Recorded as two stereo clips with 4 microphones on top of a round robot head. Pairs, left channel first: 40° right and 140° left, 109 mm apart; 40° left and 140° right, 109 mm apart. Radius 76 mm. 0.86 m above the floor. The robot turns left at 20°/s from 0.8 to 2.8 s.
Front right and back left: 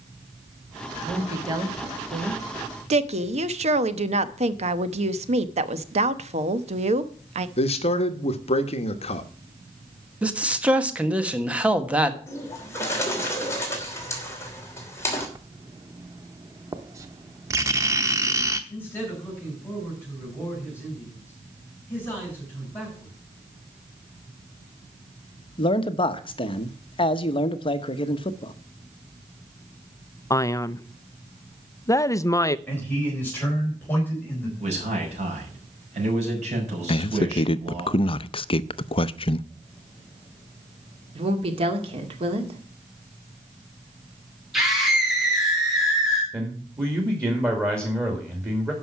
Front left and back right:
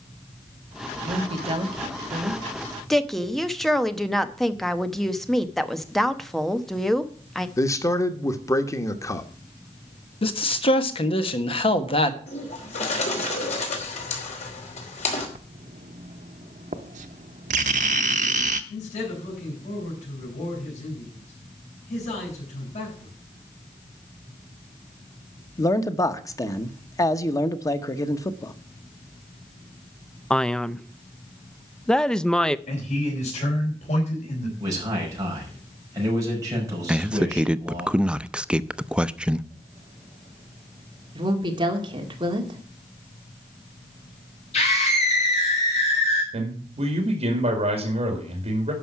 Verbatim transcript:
Dickie, you surely do not think I would use meat that was doubtful, do you? I... They started with breaking a cup. This distress condition held that... Instead of looking forward to reward his Indians, his eyes are turned backward. Learn to box, then, as you learn to play cricket and football. Ion. That is my... And he, in his turn, pointed in the... It was high tide, and there was a gentle I hesitated, but could not escape the question. It won't be delicate, will it? Then will you begin by rising early and being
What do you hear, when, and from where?
1.0 s a woman speaking: 155° right, 1.9 m; by 2.5 s 175° left, 1.9 m
2.9 s a woman speaking: 130° left, 0.9 m
7.6 s a man speaking: 20° right, 1.1 m
10.2 s a man speaking: 65° left, 1.4 m
12.3 s a bird: 25° left, 3 m
15.3 s writing: 155° right, 0.7 m
18.7 s a man speaking: 35° left, 6 m
25.6 s a man speaking: 15° right, 1.1 m
30.3 s a man speaking: 35° right, 0.5 m
32.7 s a man speaking: 35° left, 4.5 m
34.6 s a man speaking: 160° left, 5.5 m
36.9 s a man speaking: 60° right, 0.6 m
41.1 s a woman speaking: 175° left, 2 m
44.5 s a scream: 50° left, 2.5 m
46.3 s a man speaking: 155° right, 2.5 m